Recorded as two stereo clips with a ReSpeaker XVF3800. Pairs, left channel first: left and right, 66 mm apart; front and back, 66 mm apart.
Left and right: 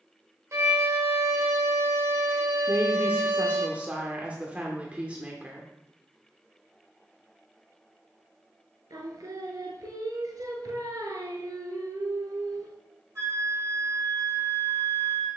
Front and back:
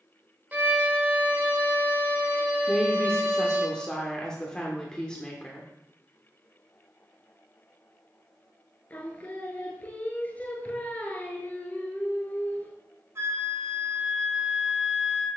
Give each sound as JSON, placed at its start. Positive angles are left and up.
{"t": 0.5, "sound": "a violin", "azimuth_deg": -120, "distance_m": 1.2}
{"t": 2.7, "sound": "a woman speaking", "azimuth_deg": -60, "distance_m": 1.0}
{"t": 8.9, "sound": "singing", "azimuth_deg": -65, "distance_m": 1.2}
{"t": 13.2, "sound": "a flute", "azimuth_deg": -130, "distance_m": 3.0}